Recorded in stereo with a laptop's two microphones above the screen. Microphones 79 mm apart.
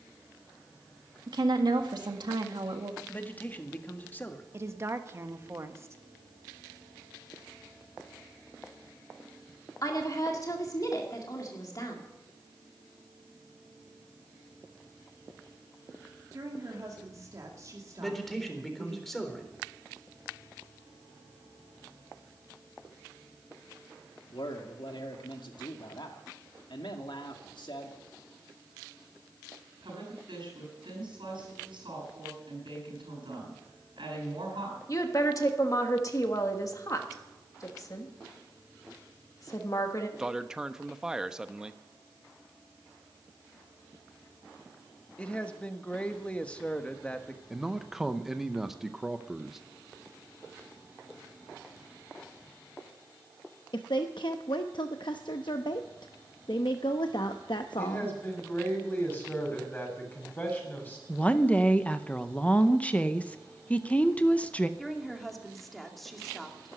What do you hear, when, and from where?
1.3 s a woman speaking: 65° right (ahead or behind), 1.7 m
3.1 s a man speaking: 20° left (ahead or behind), 1.6 m
4.5 s a woman speaking: 35° right (ahead or behind), 1.4 m
9.8 s a woman speaking: 45° left (ahead or behind), 2 m
16.3 s a woman speaking: 45° right (ahead or behind), 2.5 m
18.0 s a man speaking: 5° left (ahead or behind), 3.5 m
24.3 s a man speaking: 75° left (ahead or behind), 2 m
29.8 s a woman speaking: 85° right, 7 m
34.9 s a woman speaking: 45° left (ahead or behind), 1.4 m
40.2 s a man speaking: 10° right (ahead or behind), 0.9 m
45.2 s a man speaking: 15° left (ahead or behind), 1.4 m
47.5 s a man speaking: 5° right (ahead or behind), 0.7 m
53.7 s a woman speaking: 70° left (ahead or behind), 0.8 m
57.8 s a man speaking: 25° left (ahead or behind), 6.5 m
61.1 s a woman speaking: 15° left (ahead or behind), 0.7 m
64.8 s a woman speaking: centre (ahead or behind), 2.5 m